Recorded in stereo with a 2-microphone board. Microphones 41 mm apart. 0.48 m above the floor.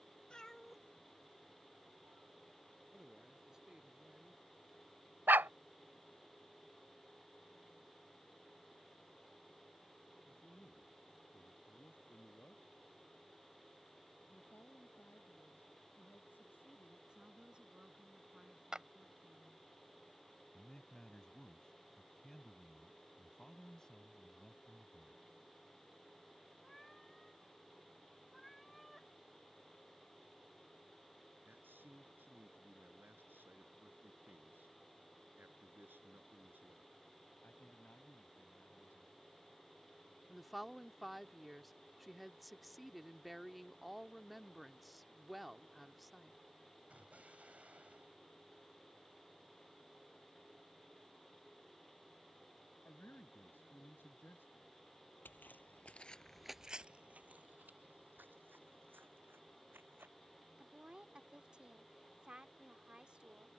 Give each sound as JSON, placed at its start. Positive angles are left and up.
{"t": 0.3, "sound": "a cat meowing", "side_deg": 25}
{"t": 2.9, "sound": "a man speaking", "side_deg": -15}
{"t": 5.3, "sound": "a dog barking", "side_deg": -65}
{"t": 10.3, "sound": "a man speaking", "side_deg": 65}
{"t": 14.3, "sound": "a woman speaking", "side_deg": 55}
{"t": 17.1, "sound": "a woman speaking", "side_deg": -25}
{"t": 18.7, "sound": "a clap", "side_deg": -20}
{"t": 20.5, "sound": "a man speaking", "side_deg": 20}
{"t": 26.6, "sound": "a cat meowing", "side_deg": 5}
{"t": 31.4, "sound": "a man speaking", "side_deg": -60}
{"t": 37.4, "sound": "a man speaking", "side_deg": 65}
{"t": 40.3, "sound": "a woman speaking", "side_deg": 0}
{"t": 46.9, "sound": "an explosion", "side_deg": -40}
{"t": 52.9, "sound": "a man speaking", "side_deg": 70}
{"t": 55.2, "sound": "footsteps", "side_deg": 65}
{"t": 60.6, "sound": "a woman speaking", "side_deg": -30}